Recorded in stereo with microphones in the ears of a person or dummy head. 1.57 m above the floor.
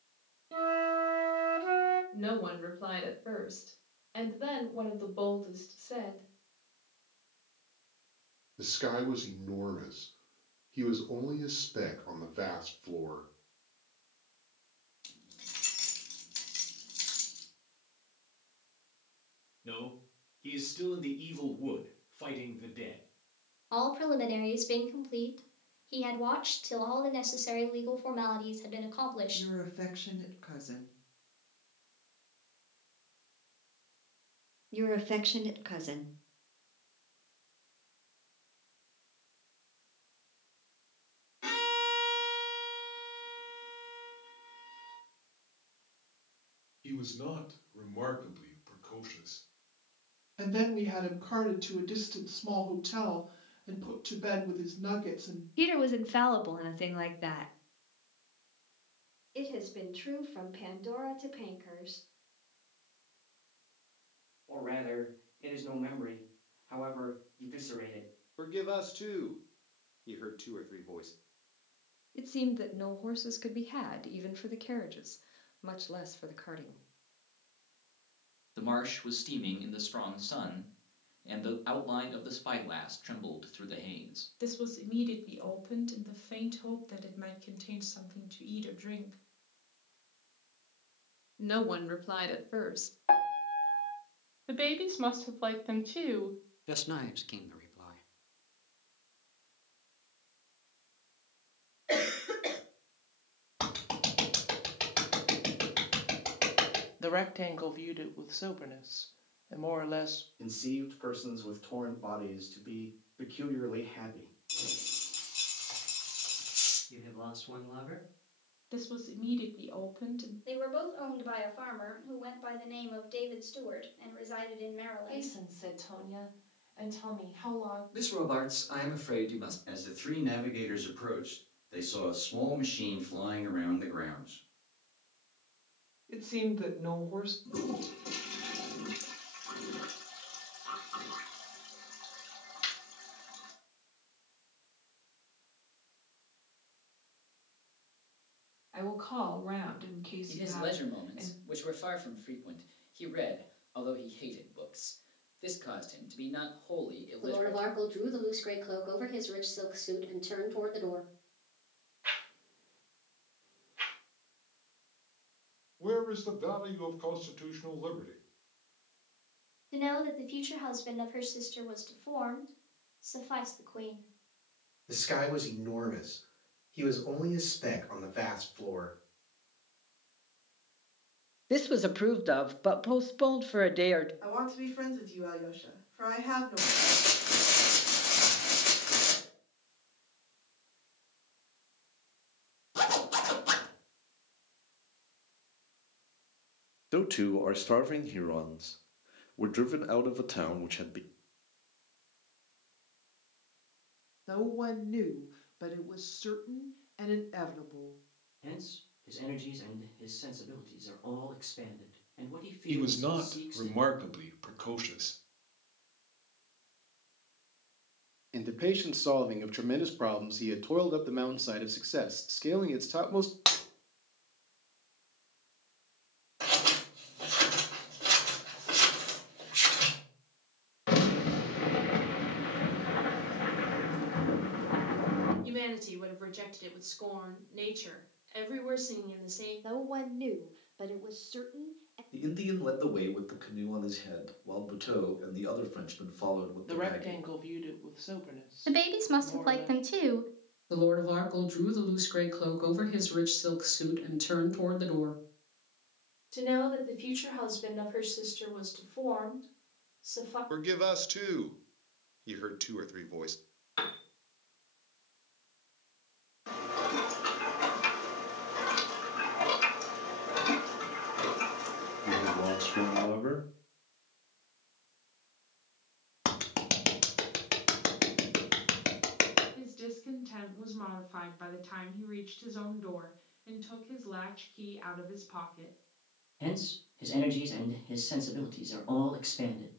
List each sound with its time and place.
0.5 s a flute: 25° right (ahead or behind), 0.5 m
2.1 s a woman speaking: 30° left (ahead or behind), 1.8 m
8.6 s a man speaking: 35° right (ahead or behind), 0.9 m
15.0 s keys jangling: 60° left (ahead or behind), 2 m
19.6 s a man speaking: 20° left (ahead or behind), 2.5 m
23.7 s a woman speaking: 55° left (ahead or behind), 1.2 m
29.3 s a woman speaking: 65° left (ahead or behind), 0.8 m
34.7 s a woman speaking: 40° right (ahead or behind), 0.7 m
41.4 s a violin: 60° left (ahead or behind), 1.6 m
46.8 s a man speaking: 55° left (ahead or behind), 1.7 m
50.4 s a woman speaking: 30° right (ahead or behind), 2.5 m
55.6 s a woman speaking: 65° left (ahead or behind), 0.7 m
59.4 s a woman speaking: centre (ahead or behind), 2 m
64.5 s a man speaking: 40° left (ahead or behind), 2.5 m
68.4 s a man speaking: 25° left (ahead or behind), 0.6 m
72.2 s a woman speaking: 60° left (ahead or behind), 0.6 m
78.6 s a man speaking: 65° left (ahead or behind), 1.3 m
84.4 s a woman speaking: 85° left, 1.4 m
91.4 s a woman speaking: 80° left, 0.7 m
93.1 s a piano: 45° left (ahead or behind), 1.1 m
94.5 s a woman speaking: 10° right (ahead or behind), 0.6 m
96.7 s a man speaking: 75° left (ahead or behind), 0.6 m
101.9 s a cough: 5° right (ahead or behind), 3 m
103.6 s a clap: 5° left (ahead or behind), 3 m
107.0 s a woman speaking: 15° left (ahead or behind), 0.6 m
110.4 s a man speaking: 15° left (ahead or behind), 2 m
114.5 s a dropped coin: 50° left (ahead or behind), 3.5 m
116.9 s a man speaking: 30° left (ahead or behind), 3.5 m
118.7 s a woman speaking: 20° left (ahead or behind), 1.1 m
120.5 s a woman speaking: 35° left (ahead or behind), 2 m
125.1 s a woman speaking: 45° left (ahead or behind), 3.5 m
127.9 s a man speaking: 70° left (ahead or behind), 2 m
129.7 s a man speaking: 50° left (ahead or behind), 3 m
136.1 s a woman speaking: 5° right (ahead or behind), 2.5 m
137.4 s a toilet flushing: 80° left, 1.7 m
142.6 s laughter: 30° left (ahead or behind), 2.0 m
148.7 s a woman speaking: 10° right (ahead or behind), 3 m
150.3 s a man speaking: 55° left (ahead or behind), 1.2 m
157.2 s a woman speaking: 5° right (ahead or behind), 1.4 m
162.0 s a whoosh: 10° right (ahead or behind), 1.3 m
165.8 s a man speaking: 5° left (ahead or behind), 2.0 m
169.7 s a woman speaking: 45° left (ahead or behind), 1.4 m
174.9 s a man speaking: 50° left (ahead or behind), 3.5 m
181.5 s a man speaking: centre (ahead or behind), 0.5 m
184.2 s a woman speaking: 55° left (ahead or behind), 3 m
186.6 s tearing paper: 55° left (ahead or behind), 1.3 m
192.8 s a zipper: 70° left (ahead or behind), 1.0 m
196.9 s a man speaking: 45° left (ahead or behind), 0.5 m
204.3 s a woman speaking: 70° left (ahead or behind), 0.6 m
208.4 s a man speaking: 45° left (ahead or behind), 1.7 m
212.7 s a man speaking: 45° right (ahead or behind), 0.8 m
218.3 s a man speaking: 10° right (ahead or behind), 0.6 m
223.5 s breaking glass: centre (ahead or behind), 1.5 m
226.4 s scissors: 20° right (ahead or behind), 2 m
230.9 s a crack: 60° left (ahead or behind), 1.0 m
235.4 s a woman speaking: 15° right (ahead or behind), 1.4 m
239.6 s a woman speaking: 30° right (ahead or behind), 0.6 m
242.1 s a man speaking: 75° left (ahead or behind), 1.6 m
246.7 s a woman speaking: 5° left (ahead or behind), 0.8 m
248.7 s a woman speaking: 65° right (ahead or behind), 0.5 m
250.7 s a woman speaking: 75° left (ahead or behind), 1.7 m
256.3 s a woman speaking: 45° left (ahead or behind), 1.8 m
260.5 s a man speaking: 65° right (ahead or behind), 0.5 m
263.8 s a piano: 20° left (ahead or behind), 0.7 m
266.5 s dishes clattering: 70° left (ahead or behind), 1.6 m
272.1 s a man speaking: 45° left (ahead or behind), 0.6 m
276.2 s a clap: 45° left (ahead or behind), 0.7 m
279.6 s a woman speaking: 5° left (ahead or behind), 1.3 m
286.4 s a man speaking: 20° left (ahead or behind), 3.5 m